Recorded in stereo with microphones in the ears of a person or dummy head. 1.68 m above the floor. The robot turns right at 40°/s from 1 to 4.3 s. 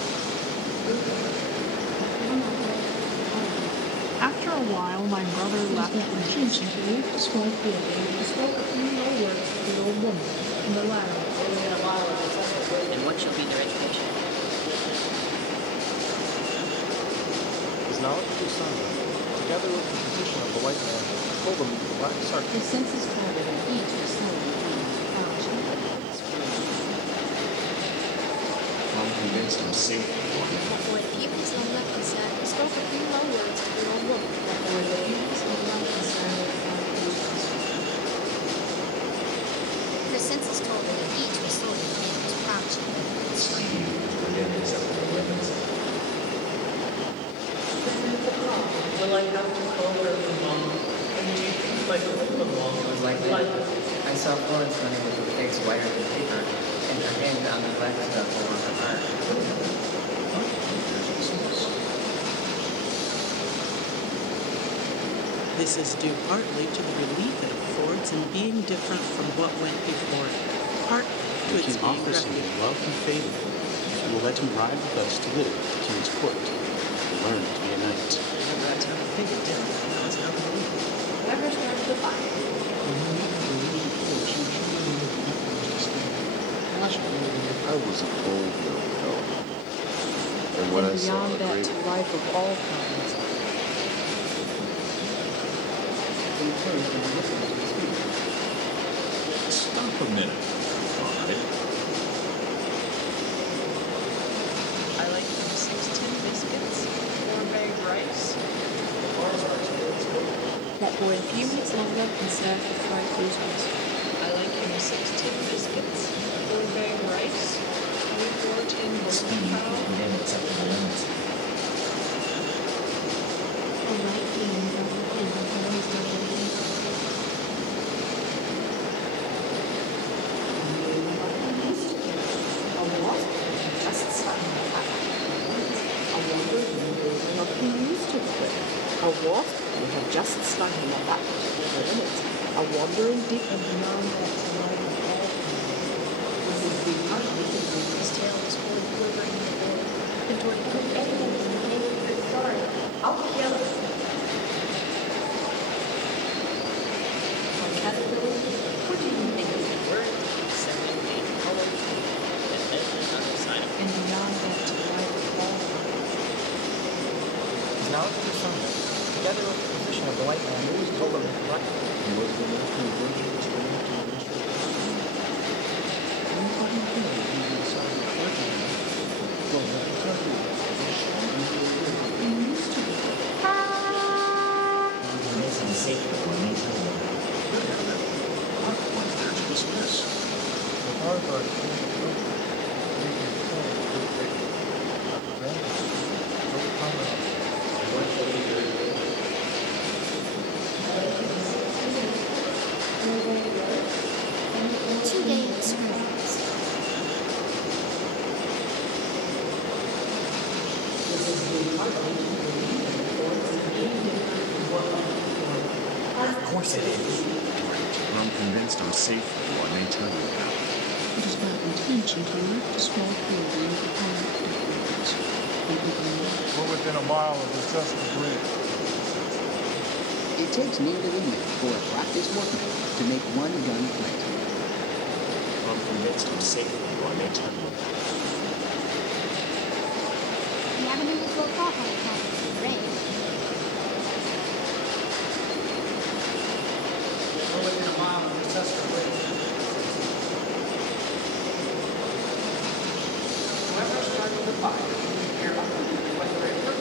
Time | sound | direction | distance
0.8 | a man speaking | 100° left | 5.5 m
2.2 | a woman speaking | 170° right | 3.5 m
4.2 | a woman speaking | 10° right (ahead or behind) | 0.7 m
5.7 | a woman speaking | 40° right (ahead or behind) | 2.5 m
8.2 | a woman speaking | 40° right (ahead or behind) | 2.0 m
11.3 | a man speaking | 45° right (ahead or behind) | 6.5 m
12.9 | a man speaking | 85° right | 0.5 m
17.9 | a man speaking | 25° left (ahead or behind) | 0.7 m
22.5 | a woman speaking | 50° right (ahead or behind) | 0.9 m
28.9 | a man speaking | 45° right (ahead or behind) | 3.5 m
30.7 | a woman speaking | 70° left (ahead or behind) | 0.7 m
32.4 | a woman speaking | 55° left (ahead or behind) | 0.7 m
34.5 | a woman speaking | 80° right | 5.5 m
40.1 | a woman speaking | 55° left (ahead or behind) | 0.8 m
43.3 | a man speaking | 20° right (ahead or behind) | 6.5 m
47.8 | a woman speaking | 10° right (ahead or behind) | 7 m
52.8 | a man speaking | 65° right (ahead or behind) | 3 m
59.2 | a man speaking | 70° right (ahead or behind) | 7 m
65.5 | a woman speaking | 70° left (ahead or behind) | 0.6 m
71.5 | a man speaking | 35° left (ahead or behind) | 1.0 m
78.4 | a man speaking | 50° left (ahead or behind) | 2.5 m
81.2 | a woman speaking | 10° right (ahead or behind) | 5 m
82.8 | a man speaking | 40° right (ahead or behind) | 2 m
87.6 | a man speaking | 25° right (ahead or behind) | 0.8 m
90.8 | a woman speaking | 20° left (ahead or behind) | 0.7 m
96.3 | a man speaking | 60° right (ahead or behind) | 3 m
99.5 | a man speaking | 35° right (ahead or behind) | 1.2 m
105.0 | a woman speaking | 65° left (ahead or behind) | 0.7 m
109.0 | a man speaking | 35° right (ahead or behind) | 6 m
110.8 | a woman speaking | 45° right (ahead or behind) | 0.5 m
114.2 | a woman speaking | 40° left (ahead or behind) | 1.8 m
119.1 | a man speaking | 55° right (ahead or behind) | 2.5 m
123.8 | a woman speaking | 50° left (ahead or behind) | 3 m
130.6 | a woman speaking | 80° right | 5 m
136.7 | a woman speaking | 40° right (ahead or behind) | 0.7 m
143.5 | a woman speaking | 60° left (ahead or behind) | 1.1 m
146.4 | a woman speaking | 85° right | 4.5 m
148.0 | a woman speaking | 75° left (ahead or behind) | 0.7 m
150.6 | a woman speaking | 70° right (ahead or behind) | 9 m
157.6 | a woman speaking | 10° left (ahead or behind) | 5 m
159.7 | a man speaking | 50° left (ahead or behind) | 1.2 m
163.8 | a woman speaking | 55° right (ahead or behind) | 0.9 m
167.8 | a man speaking | 35° right (ahead or behind) | 0.8 m
170.6 | a man speaking | 45° right (ahead or behind) | 1.5 m
176.3 | a woman speaking | 75° right (ahead or behind) | 1.0 m
181.3 | a woman speaking | 80° right | 3 m
183.4 | a trumpet | 70° right (ahead or behind) | 1.3 m
185.0 | a man speaking | 60° right (ahead or behind) | 7.5 m
187.5 | a man speaking | 85° right | 1.8 m
190.8 | a man speaking | 15° right (ahead or behind) | 0.7 m
197.8 | a man speaking | 65° right (ahead or behind) | 6 m
200.8 | a woman speaking | 60° right (ahead or behind) | 5 m
205.0 | a woman speaking | 75° right (ahead or behind) | 0.9 m
211.1 | a woman speaking | 45° right (ahead or behind) | 6 m
216.2 | a man speaking | 50° right (ahead or behind) | 1.3 m
218.1 | a man speaking | 70° right (ahead or behind) | 0.5 m
221.2 | a woman speaking | 65° right (ahead or behind) | 0.7 m
226.5 | a man speaking | 15° right (ahead or behind) | 0.7 m
230.4 | a man speaking | 20° left (ahead or behind) | 0.7 m
235.6 | a man speaking | 35° left (ahead or behind) | 2.5 m
240.8 | a woman speaking | 20° left (ahead or behind) | 1.1 m
247.5 | a man speaking | 65° right (ahead or behind) | 3 m
253.7 | a woman speaking | 20° right (ahead or behind) | 9.5 m